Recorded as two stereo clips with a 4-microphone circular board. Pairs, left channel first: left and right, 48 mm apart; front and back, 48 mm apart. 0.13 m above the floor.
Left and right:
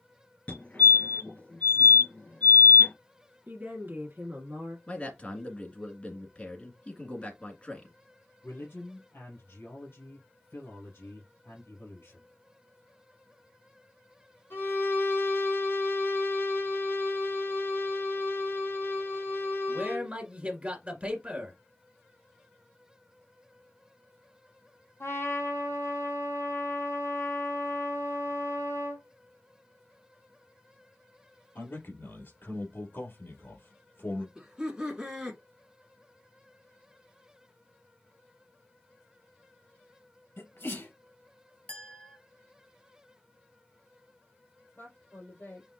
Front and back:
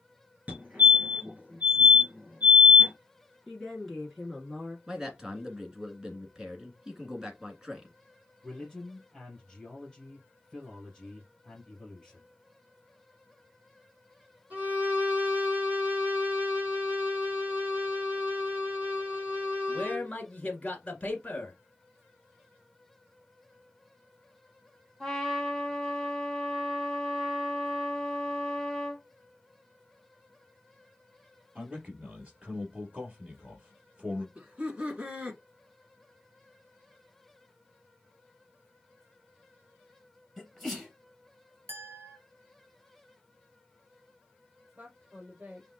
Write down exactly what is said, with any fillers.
He then gave him a large... By that time, the bridge will have been repaired, and he can go back by train. Religion and geology, philology, and evolution. Where might ye have got the paper? I recognized Colonel Polkovnikov, former... Fuck on the bank.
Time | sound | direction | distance
0.5 | a fire alarm | 135° left | 3.5 m
3.5 | a woman speaking | 85° right | 1.9 m
4.9 | a man speaking | 110° left | 1.7 m
8.4 | a man speaking | 90° left | 2.5 m
14.5 | a violin | 120° left | 3.5 m
19.7 | a man speaking | 50° right | 1.9 m
25.0 | a trumpet | 80° left | 2.5 m
31.6 | a man speaking | 115° left | 3 m
34.4 | laughter | 145° right | 1.4 m
40.4 | a sneeze | 90° left | 3 m
41.7 | a clink | 145° left | 1.6 m
44.8 | a woman speaking | 115° left | 3 m